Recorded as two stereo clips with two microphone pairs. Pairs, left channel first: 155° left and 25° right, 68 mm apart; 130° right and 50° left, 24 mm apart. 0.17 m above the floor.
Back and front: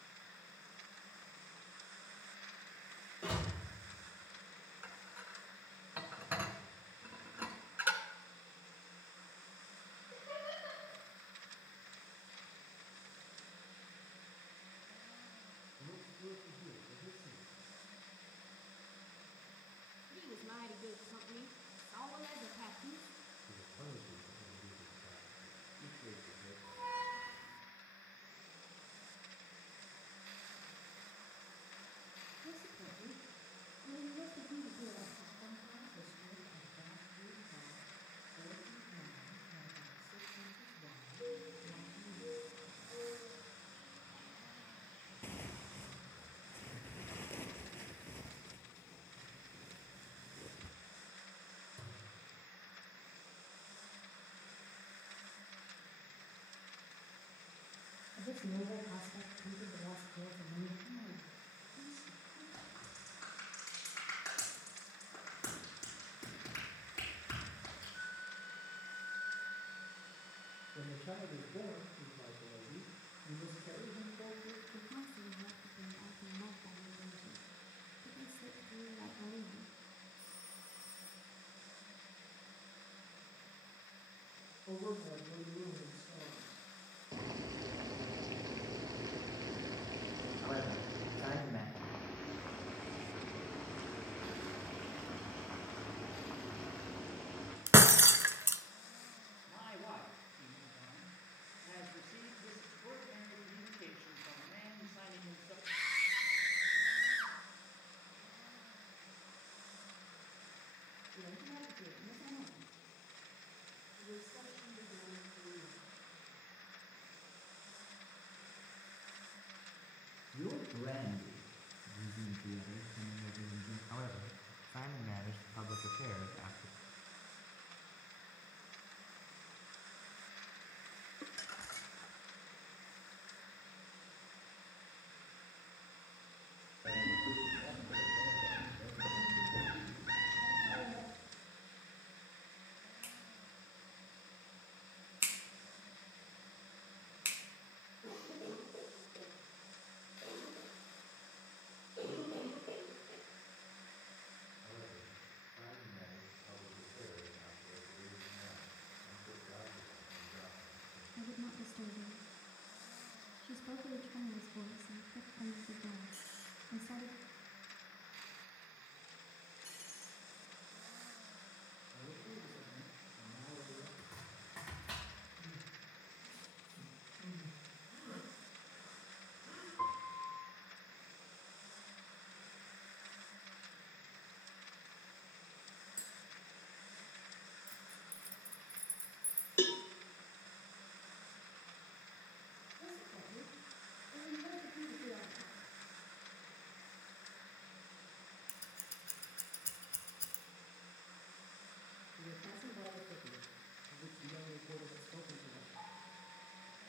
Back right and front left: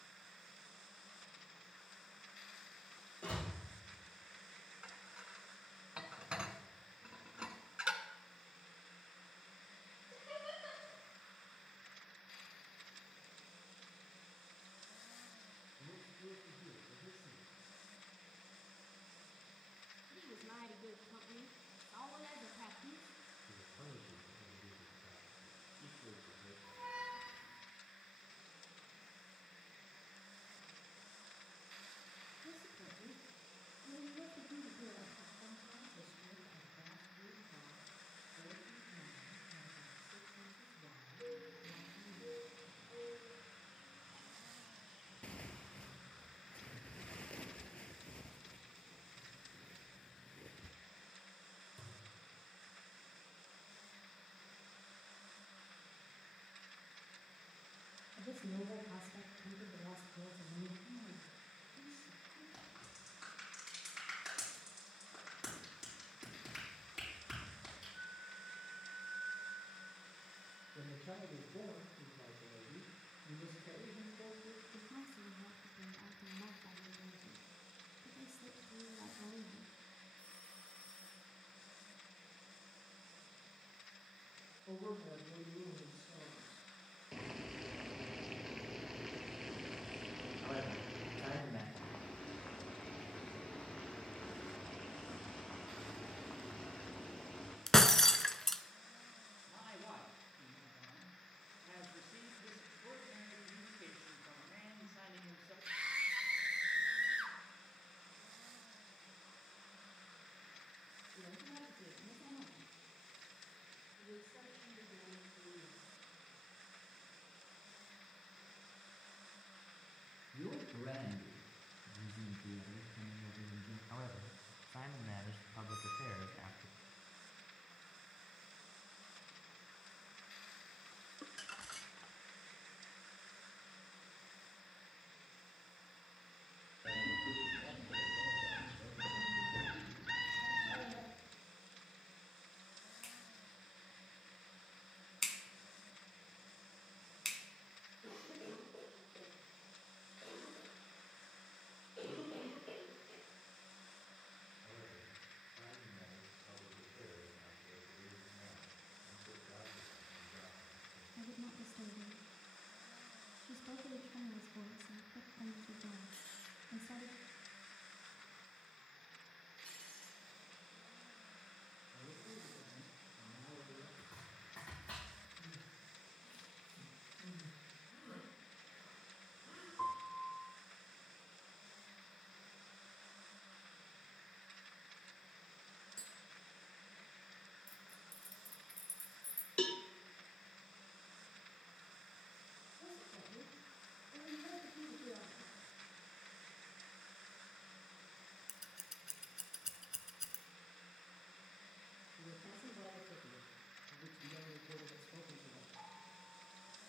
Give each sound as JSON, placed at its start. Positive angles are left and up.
{"t": 3.2, "sound": "a door slam", "azimuth_deg": -130, "distance_m": 7.5}
{"t": 4.8, "sound": "dishes clattering", "azimuth_deg": 25, "distance_m": 1.1}
{"t": 10.1, "sound": "laughter", "azimuth_deg": 135, "distance_m": 7.0}
{"t": 15.8, "sound": "a man speaking", "azimuth_deg": -80, "distance_m": 2.5}
{"t": 20.1, "sound": "a woman speaking", "azimuth_deg": 25, "distance_m": 1.5}
{"t": 23.5, "sound": "a man speaking", "azimuth_deg": 165, "distance_m": 2.0}
{"t": 26.6, "sound": "a squeak", "azimuth_deg": 30, "distance_m": 1.5}
{"t": 32.4, "sound": "a woman speaking", "azimuth_deg": -5, "distance_m": 2.0}
{"t": 35.4, "sound": "a woman speaking", "azimuth_deg": 145, "distance_m": 4.0}
{"t": 41.2, "sound": "a bird", "azimuth_deg": 105, "distance_m": 1.0}
{"t": 45.2, "sound": "tearing paper", "azimuth_deg": -155, "distance_m": 0.8}
{"t": 51.8, "sound": "a thud", "azimuth_deg": -35, "distance_m": 2.0}
{"t": 58.2, "sound": "a woman speaking", "azimuth_deg": 155, "distance_m": 5.0}
{"t": 60.8, "sound": "a woman speaking", "azimuth_deg": 170, "distance_m": 8.0}
{"t": 62.5, "sound": "a crack", "azimuth_deg": 130, "distance_m": 8.0}
{"t": 67.9, "sound": "a flute", "azimuth_deg": 80, "distance_m": 1.9}
{"t": 70.8, "sound": "a man speaking", "azimuth_deg": -145, "distance_m": 4.0}
{"t": 74.9, "sound": "a woman speaking", "azimuth_deg": 115, "distance_m": 1.6}
{"t": 80.2, "sound": "a phone ringing", "azimuth_deg": -105, "distance_m": 8.0}
{"t": 84.7, "sound": "a woman speaking", "azimuth_deg": -175, "distance_m": 5.5}
{"t": 87.1, "sound": "boiling", "azimuth_deg": -25, "distance_m": 0.8}
{"t": 90.4, "sound": "a man speaking", "azimuth_deg": -170, "distance_m": 5.5}
{"t": 91.7, "sound": "boiling", "azimuth_deg": -130, "distance_m": 2.5}
{"t": 97.7, "sound": "breaking glass", "azimuth_deg": -65, "distance_m": 0.6}
{"t": 99.5, "sound": "a man speaking", "azimuth_deg": 110, "distance_m": 3.5}
{"t": 105.7, "sound": "a scream", "azimuth_deg": 75, "distance_m": 2.0}
{"t": 111.2, "sound": "a woman speaking", "azimuth_deg": -60, "distance_m": 3.0}
{"t": 114.0, "sound": "a woman speaking", "azimuth_deg": -110, "distance_m": 8.0}
{"t": 120.3, "sound": "a man speaking", "azimuth_deg": -160, "distance_m": 1.7}
{"t": 123.9, "sound": "a man speaking", "azimuth_deg": 175, "distance_m": 1.1}
{"t": 125.7, "sound": "a squeak", "azimuth_deg": 150, "distance_m": 1.7}
{"t": 131.2, "sound": "crumpling", "azimuth_deg": 125, "distance_m": 0.6}
{"t": 136.8, "sound": "a scream", "azimuth_deg": -30, "distance_m": 2.5}
{"t": 143.0, "sound": "a clap", "azimuth_deg": -60, "distance_m": 1.6}
{"t": 148.0, "sound": "a cough", "azimuth_deg": 175, "distance_m": 5.5}
{"t": 154.6, "sound": "a man speaking", "azimuth_deg": -140, "distance_m": 6.0}
{"t": 161.2, "sound": "a woman speaking", "azimuth_deg": -140, "distance_m": 1.0}
{"t": 166.1, "sound": "cutlery clinking", "azimuth_deg": -160, "distance_m": 1.9}
{"t": 171.9, "sound": "a man speaking", "azimuth_deg": -115, "distance_m": 6.0}
{"t": 174.0, "sound": "chopping", "azimuth_deg": -115, "distance_m": 8.0}
{"t": 175.4, "sound": "crying", "azimuth_deg": -130, "distance_m": 8.5}
{"t": 179.8, "sound": "a piano", "azimuth_deg": -155, "distance_m": 1.5}
{"t": 186.0, "sound": "tapping", "azimuth_deg": 170, "distance_m": 2.5}
{"t": 187.7, "sound": "keys jangling", "azimuth_deg": -60, "distance_m": 1.2}
{"t": 189.6, "sound": "a cowbell", "azimuth_deg": -165, "distance_m": 0.8}
{"t": 192.8, "sound": "a woman speaking", "azimuth_deg": -165, "distance_m": 7.5}
{"t": 198.5, "sound": "scissors", "azimuth_deg": 120, "distance_m": 1.1}
{"t": 202.2, "sound": "a woman speaking", "azimuth_deg": -75, "distance_m": 3.5}
{"t": 205.8, "sound": "a bell", "azimuth_deg": 150, "distance_m": 3.5}